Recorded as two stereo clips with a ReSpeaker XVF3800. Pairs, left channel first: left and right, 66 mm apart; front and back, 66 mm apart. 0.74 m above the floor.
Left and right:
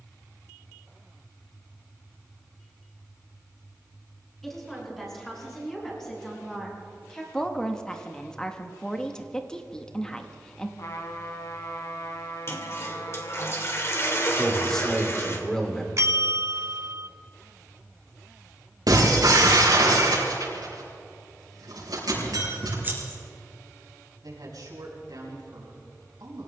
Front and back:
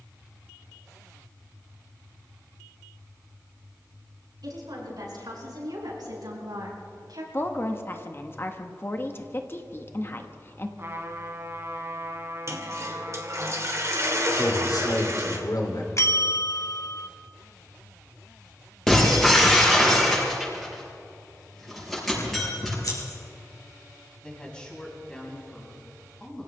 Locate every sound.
4.4 s a woman speaking: 175° left, 7.5 m; by 7.2 s 170° left, 4 m
7.3 s a woman speaking: 20° left, 1.1 m
10.8 s a trumpet: 130° left, 1.9 m
12.5 s a toilet flushing: 140° left, 2 m
14.4 s a man speaking: 10° left, 2.5 m
16.0 s a bell: 45° right, 0.8 m
18.9 s breaking glass: 85° right, 6 m
22.8 s scissors: 30° right, 4 m
24.2 s a woman speaking: 75° right, 5 m